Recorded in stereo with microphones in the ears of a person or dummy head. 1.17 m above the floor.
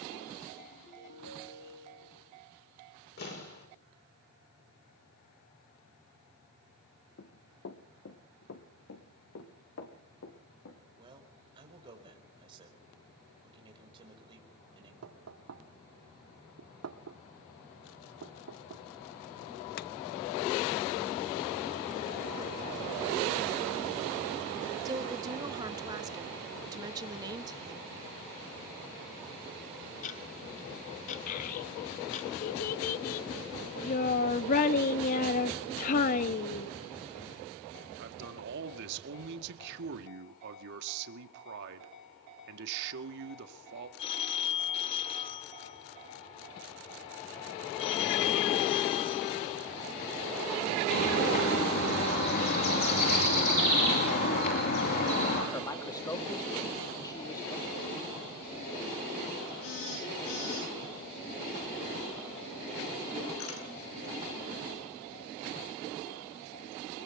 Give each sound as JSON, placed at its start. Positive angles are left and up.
{"t": 0.7, "sound": "a ringtone", "side_deg": 70, "distance_m": 7.5}
{"t": 3.2, "sound": "an explosion", "side_deg": 55, "distance_m": 5.0}
{"t": 7.2, "sound": "running footsteps", "side_deg": 60, "distance_m": 2.5}
{"t": 10.9, "sound": "a man speaking", "side_deg": -30, "distance_m": 5.0}
{"t": 15.0, "sound": "knocking", "side_deg": -75, "distance_m": 1.4}
{"t": 19.8, "sound": "chopping", "side_deg": 55, "distance_m": 0.9}
{"t": 24.9, "sound": "a woman speaking", "side_deg": -25, "distance_m": 1.6}
{"t": 29.9, "sound": "ticking", "side_deg": 45, "distance_m": 2.0}
{"t": 31.3, "sound": "a child speaking", "side_deg": 45, "distance_m": 1.1}
{"t": 38.0, "sound": "a man speaking", "side_deg": -65, "distance_m": 1.8}
{"t": 44.0, "sound": "a phone ringing", "side_deg": 35, "distance_m": 2.5}
{"t": 50.9, "sound": "a bird", "side_deg": 60, "distance_m": 6.0}
{"t": 55.5, "sound": "a man speaking", "side_deg": 25, "distance_m": 2.5}
{"t": 59.6, "sound": "a phone buzzing", "side_deg": 85, "distance_m": 9.0}
{"t": 63.4, "sound": "a camera shutter", "side_deg": 85, "distance_m": 8.5}